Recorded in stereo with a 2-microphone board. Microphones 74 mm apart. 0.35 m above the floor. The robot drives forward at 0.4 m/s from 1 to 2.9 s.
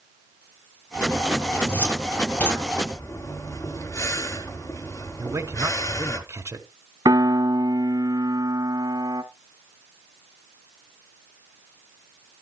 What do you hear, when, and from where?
1.6 s a cupboard door: 25° left (ahead or behind), 7 m
2.9 s breathing: 45° left (ahead or behind), 3 m
5.2 s a man speaking: 45° right (ahead or behind), 2.5 m
7.0 s a piano: 75° right (ahead or behind), 1.4 m